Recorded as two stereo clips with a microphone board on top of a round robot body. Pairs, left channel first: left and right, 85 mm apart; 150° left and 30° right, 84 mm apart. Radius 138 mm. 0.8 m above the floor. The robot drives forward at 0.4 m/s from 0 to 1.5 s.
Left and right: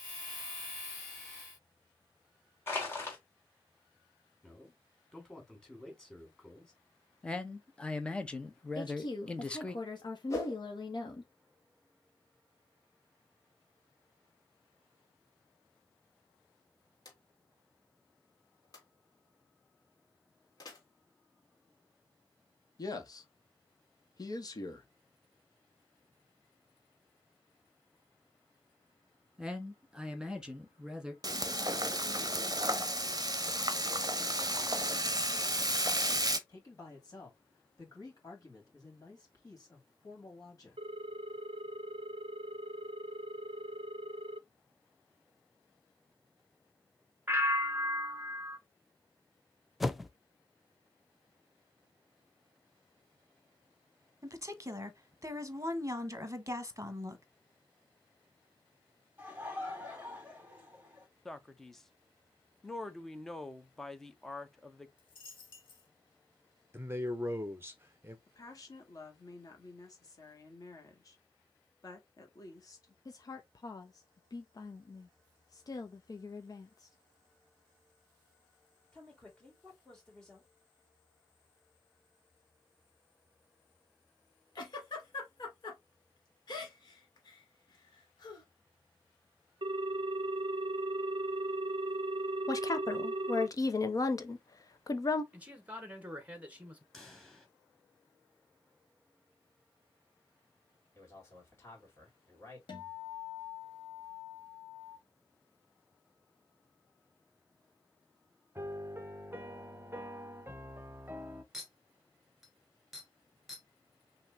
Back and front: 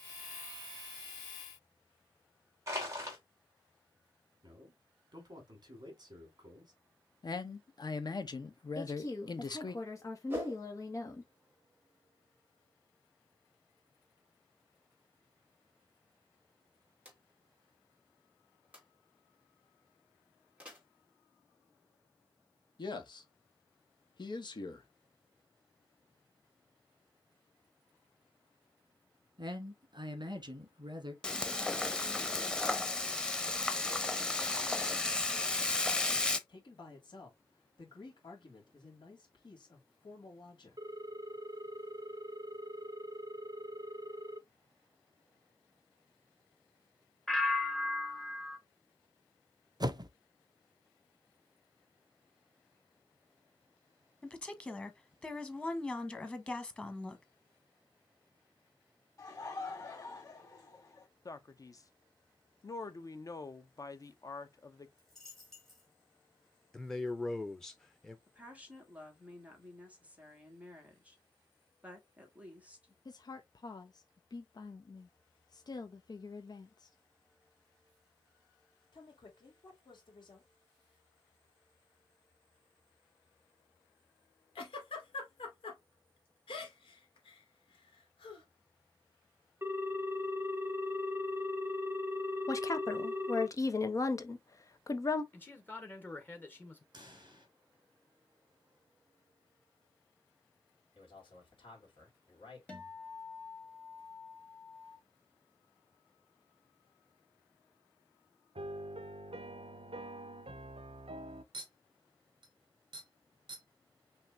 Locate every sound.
2.7 s crushing: 25° left, 2.5 m
4.4 s a man speaking: 10° left, 2.5 m
7.2 s a man speaking: 165° left, 1.1 m
8.8 s a woman speaking: 105° left, 1.6 m
10.3 s a whoosh: 35° left, 1.1 m
17.1 s a drawer: 45° left, 3 m
22.8 s a man speaking: 130° left, 1.7 m
29.4 s a man speaking: 5° right, 1.6 m
31.2 s frying: 130° right, 0.9 m
36.5 s a man speaking: 135° left, 2.5 m
40.8 s a ringtone: 80° right, 0.5 m
47.3 s a bell: 130° right, 1.1 m
49.8 s a whoosh: straight ahead, 0.6 m
54.2 s a woman speaking: 135° right, 1.3 m
59.2 s laughter: 160° right, 2 m
61.2 s a man speaking: 175° left, 1.0 m
65.0 s a dropped coin: 65° left, 1.9 m
66.7 s a man speaking: 130° right, 0.8 m
68.3 s a woman speaking: 45° left, 2.0 m
73.0 s a woman speaking: 125° left, 0.8 m
78.9 s a woman speaking: 165° left, 2.5 m
84.5 s a giggle: 135° left, 1.9 m
89.6 s a ringtone: 95° right, 0.6 m
92.5 s a woman speaking: 120° left, 1.2 m
95.3 s a man speaking: 155° right, 1.2 m
96.9 s a pop: 5° left, 3 m
101.0 s a man speaking: 155° left, 2.5 m
102.7 s a guitar: 75° left, 2 m
108.5 s a piano: 25° right, 0.5 m
111.5 s a clink: straight ahead, 2 m